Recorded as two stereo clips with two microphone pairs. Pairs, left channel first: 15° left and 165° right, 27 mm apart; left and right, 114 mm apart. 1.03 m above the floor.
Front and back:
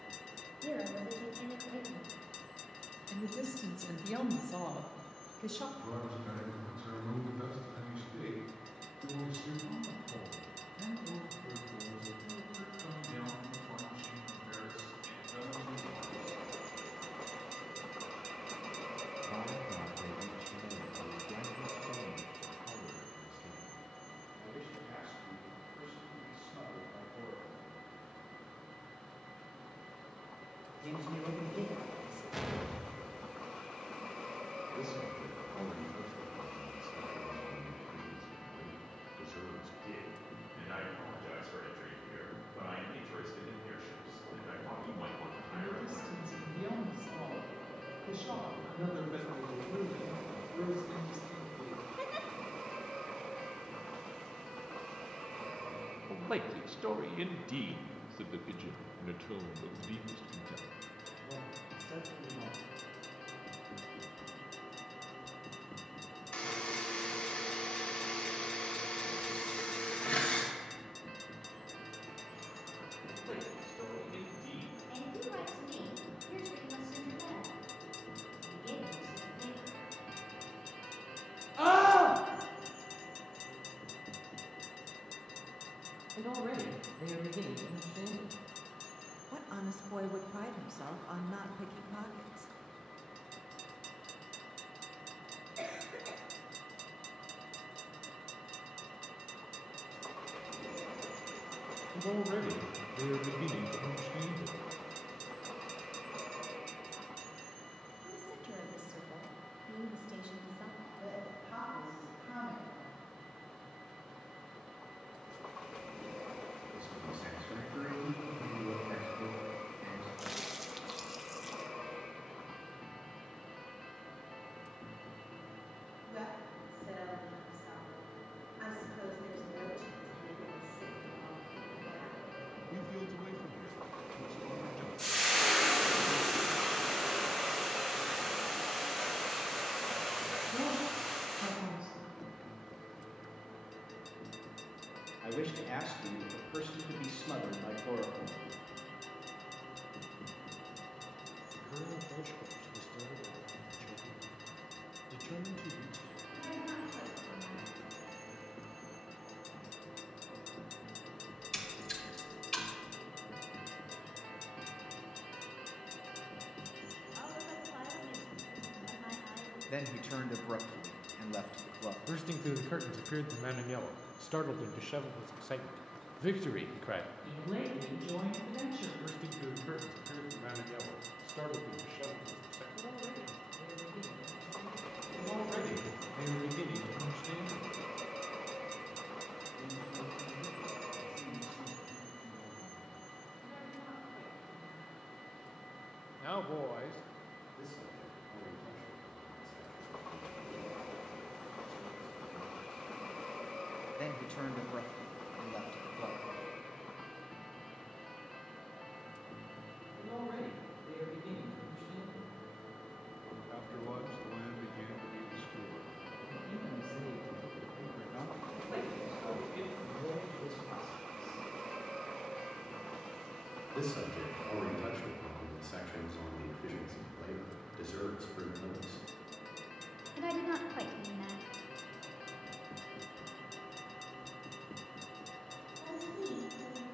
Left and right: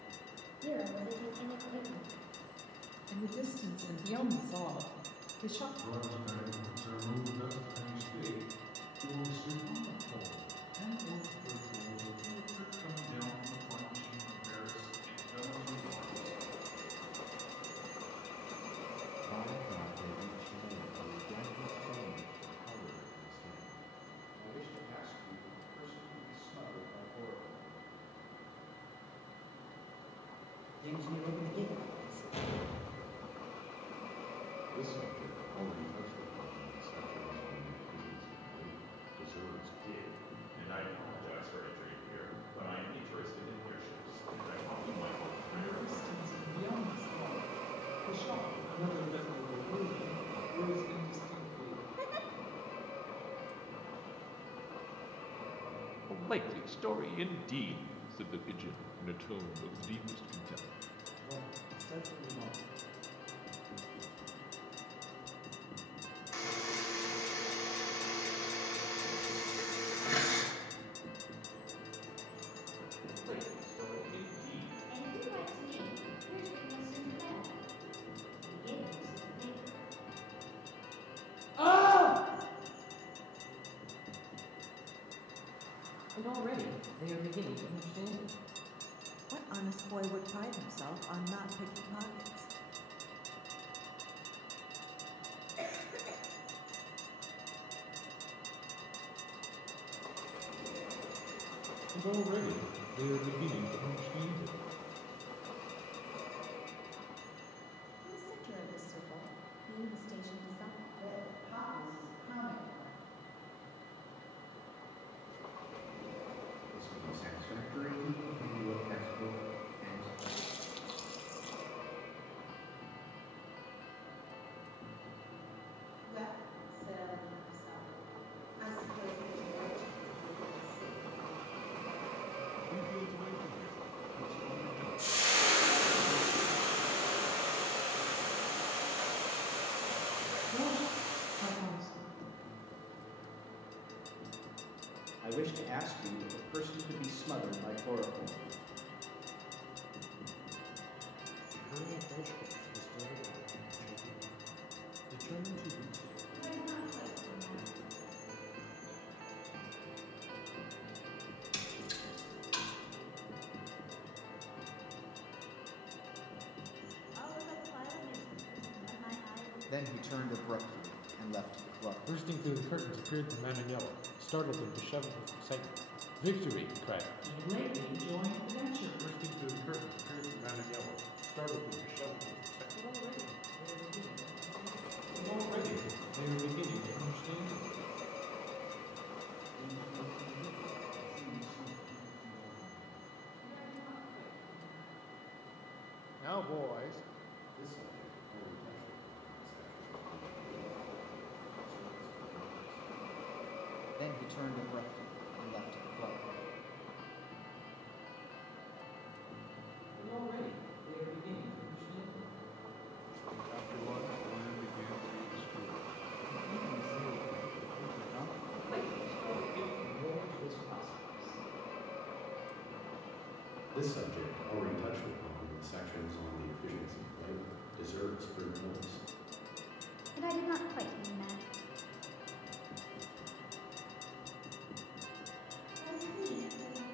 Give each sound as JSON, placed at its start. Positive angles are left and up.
{"t": 0.6, "sound": "a woman speaking", "azimuth_deg": -125, "distance_m": 1.3}
{"t": 3.1, "sound": "a woman speaking", "azimuth_deg": 80, "distance_m": 0.8}
{"t": 5.8, "sound": "a man speaking", "azimuth_deg": -130, "distance_m": 2.5}
{"t": 9.6, "sound": "a man speaking", "azimuth_deg": 155, "distance_m": 3.5}
{"t": 12.5, "sound": "a man speaking", "azimuth_deg": -160, "distance_m": 2.0}
{"t": 19.2, "sound": "a man speaking", "azimuth_deg": 145, "distance_m": 0.7}
{"t": 24.4, "sound": "a man speaking", "azimuth_deg": -125, "distance_m": 3.5}
{"t": 30.8, "sound": "a man speaking", "azimuth_deg": -120, "distance_m": 1.2}
{"t": 32.3, "sound": "an explosion", "azimuth_deg": 115, "distance_m": 0.6}
{"t": 34.7, "sound": "a man speaking", "azimuth_deg": -110, "distance_m": 1.2}
{"t": 39.8, "sound": "a man speaking", "azimuth_deg": 120, "distance_m": 4.0}
{"t": 45.5, "sound": "a woman speaking", "azimuth_deg": -130, "distance_m": 1.7}
{"t": 52.0, "sound": "a giggle", "azimuth_deg": -85, "distance_m": 0.5}
{"t": 56.1, "sound": "a man speaking", "azimuth_deg": 175, "distance_m": 0.5}
{"t": 61.2, "sound": "a man speaking", "azimuth_deg": -145, "distance_m": 1.2}
{"t": 66.3, "sound": "a buzzer", "azimuth_deg": 30, "distance_m": 1.2}
{"t": 73.1, "sound": "a man speaking", "azimuth_deg": -55, "distance_m": 2.5}
{"t": 74.9, "sound": "a woman speaking", "azimuth_deg": -65, "distance_m": 2.0}
{"t": 81.6, "sound": "a scream", "azimuth_deg": 110, "distance_m": 0.9}
{"t": 86.2, "sound": "a man speaking", "azimuth_deg": -160, "distance_m": 0.7}
{"t": 89.3, "sound": "a woman speaking", "azimuth_deg": -135, "distance_m": 0.6}
{"t": 95.6, "sound": "a cough", "azimuth_deg": -150, "distance_m": 1.2}
{"t": 101.9, "sound": "a man speaking", "azimuth_deg": -70, "distance_m": 0.7}
{"t": 108.0, "sound": "a woman speaking", "azimuth_deg": 155, "distance_m": 1.0}
{"t": 110.8, "sound": "a woman speaking", "azimuth_deg": -65, "distance_m": 2.0}
{"t": 116.7, "sound": "a man speaking", "azimuth_deg": -160, "distance_m": 2.0}
{"t": 120.2, "sound": "a crack", "azimuth_deg": 115, "distance_m": 0.5}
{"t": 126.1, "sound": "a woman speaking", "azimuth_deg": -130, "distance_m": 2.5}
{"t": 132.7, "sound": "a man speaking", "azimuth_deg": -20, "distance_m": 0.6}
{"t": 135.0, "sound": "frying", "azimuth_deg": -60, "distance_m": 3.5}
{"t": 140.5, "sound": "a woman speaking", "azimuth_deg": 180, "distance_m": 1.4}
{"t": 145.2, "sound": "a man speaking", "azimuth_deg": -30, "distance_m": 1.2}
{"t": 151.5, "sound": "a man speaking", "azimuth_deg": 40, "distance_m": 0.7}
{"t": 156.3, "sound": "a woman speaking", "azimuth_deg": 110, "distance_m": 3.5}
{"t": 161.3, "sound": "a splash", "azimuth_deg": 80, "distance_m": 0.9}
{"t": 167.1, "sound": "a woman speaking", "azimuth_deg": 155, "distance_m": 0.8}
{"t": 169.7, "sound": "a man speaking", "azimuth_deg": 40, "distance_m": 0.6}
{"t": 172.1, "sound": "a man speaking", "azimuth_deg": 80, "distance_m": 0.5}
{"t": 177.2, "sound": "a woman speaking", "azimuth_deg": -115, "distance_m": 1.3}
{"t": 179.0, "sound": "a man speaking", "azimuth_deg": 160, "distance_m": 0.9}
{"t": 182.8, "sound": "a man speaking", "azimuth_deg": 50, "distance_m": 0.9}
{"t": 185.2, "sound": "a man speaking", "azimuth_deg": -75, "distance_m": 1.2}
{"t": 189.6, "sound": "a man speaking", "azimuth_deg": -170, "distance_m": 1.6}
{"t": 193.4, "sound": "a woman speaking", "azimuth_deg": 95, "distance_m": 3.0}
{"t": 196.2, "sound": "a man speaking", "azimuth_deg": 35, "distance_m": 0.6}
{"t": 197.5, "sound": "a man speaking", "azimuth_deg": -55, "distance_m": 2.5}
{"t": 204.0, "sound": "a man speaking", "azimuth_deg": 50, "distance_m": 0.5}
{"t": 210.0, "sound": "a man speaking", "azimuth_deg": 100, "distance_m": 3.5}
{"t": 213.5, "sound": "a man speaking", "azimuth_deg": 10, "distance_m": 0.6}
{"t": 216.3, "sound": "a man speaking", "azimuth_deg": -10, "distance_m": 0.7}
{"t": 218.5, "sound": "a man speaking", "azimuth_deg": 180, "distance_m": 3.0}
{"t": 219.8, "sound": "a man speaking", "azimuth_deg": -40, "distance_m": 1.1}
{"t": 223.7, "sound": "a man speaking", "azimuth_deg": 75, "distance_m": 1.7}
{"t": 230.2, "sound": "a woman speaking", "azimuth_deg": 150, "distance_m": 0.8}
{"t": 235.8, "sound": "a woman speaking", "azimuth_deg": -110, "distance_m": 3.5}